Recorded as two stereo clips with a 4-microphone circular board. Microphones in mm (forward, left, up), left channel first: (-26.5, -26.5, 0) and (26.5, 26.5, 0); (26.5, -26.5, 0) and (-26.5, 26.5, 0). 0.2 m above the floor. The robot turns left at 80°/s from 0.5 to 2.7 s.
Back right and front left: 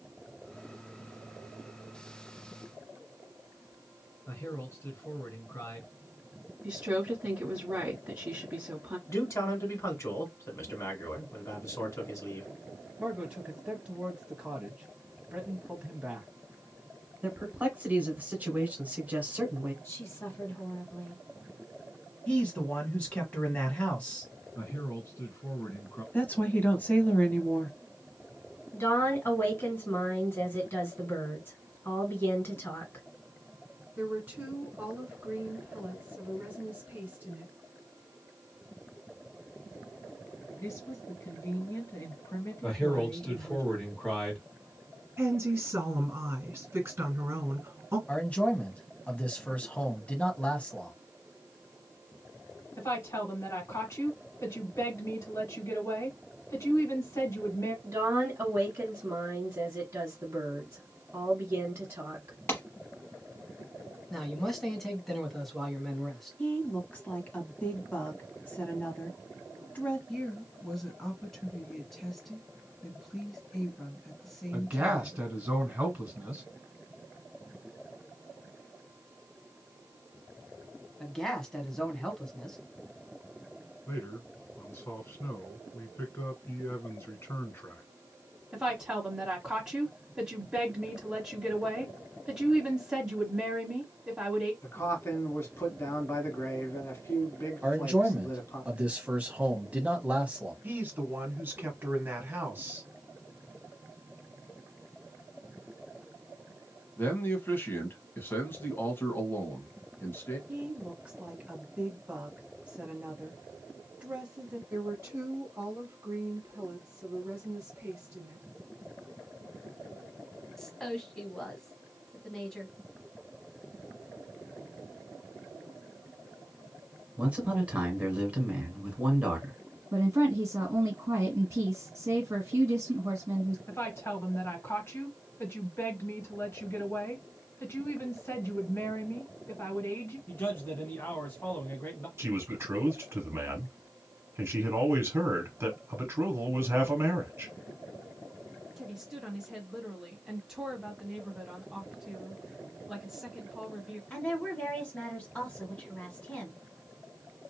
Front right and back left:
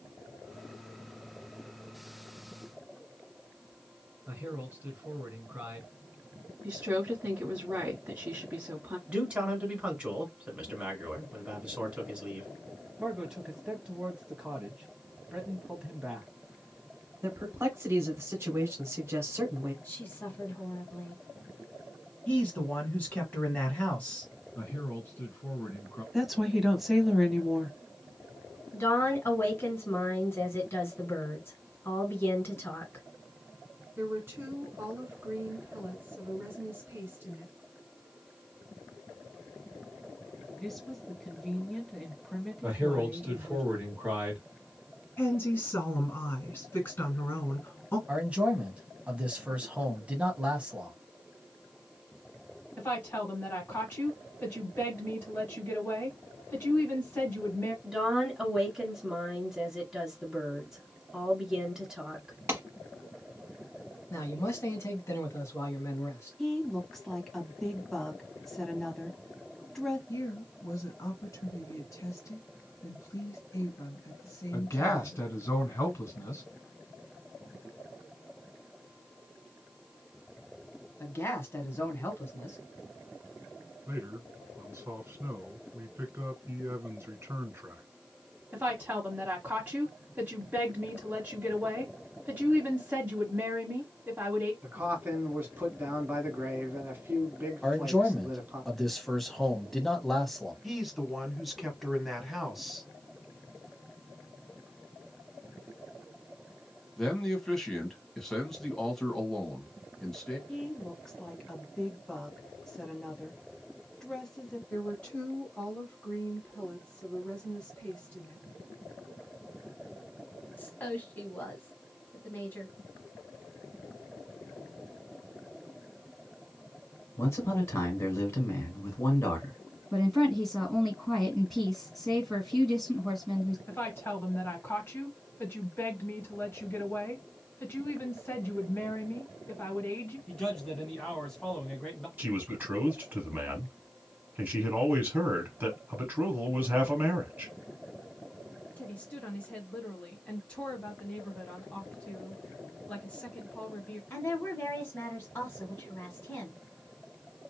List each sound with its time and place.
4.3 s a man speaking: 165° right, 2 m
6.6 s a woman speaking: 95° left, 1.1 m
9.1 s a man speaking: 155° right, 1.7 m
13.0 s a man speaking: 80° left, 1.0 m
17.2 s a man speaking: 100° left, 1.5 m
19.8 s a woman speaking: 100° right, 2 m
22.3 s a man speaking: 85° right, 1.4 m
24.6 s a man speaking: 95° right, 2 m
26.1 s a woman speaking: 140° right, 1.0 m
28.7 s a woman speaking: 90° right, 2 m
34.0 s a woman speaking: 100° left, 2 m
40.6 s a woman speaking: 130° right, 1.7 m
42.6 s a man speaking: 160° left, 1.7 m
45.2 s a woman speaking: straight ahead, 2.0 m
48.1 s a man speaking: 175° right, 1.0 m
52.8 s a woman speaking: 105° right, 1.8 m
57.8 s a woman speaking: 60° left, 1.1 m
62.5 s a clap: straight behind, 1.3 m
64.1 s a man speaking: 50° right, 1.7 m
66.4 s a woman speaking: 125° right, 1.4 m
70.1 s a woman speaking: 50° right, 1.6 m
74.5 s a man speaking: 15° right, 1.9 m
81.0 s a man speaking: 60° right, 1.2 m
83.9 s a man speaking: straight behind, 1.9 m
88.5 s a woman speaking: 110° left, 1.4 m
94.6 s a man speaking: 170° right, 1.4 m
97.6 s a man speaking: 35° left, 1.0 m
100.6 s a man speaking: 45° left, 1.2 m
107.0 s a man speaking: 125° right, 1.2 m
110.5 s a woman speaking: 25° left, 1.0 m
114.7 s a woman speaking: 10° left, 1.3 m
120.6 s a woman speaking: 65° right, 1.3 m
127.2 s a man speaking: 10° right, 1.8 m
129.9 s a woman speaking: 40° left, 1.7 m
133.7 s a woman speaking: 95° right, 2 m
140.3 s a man speaking: 115° right, 1.3 m
142.2 s a man speaking: 80° left, 1.6 m
148.8 s a woman speaking: 20° right, 1.5 m
154.1 s a woman speaking: 85° right, 1.5 m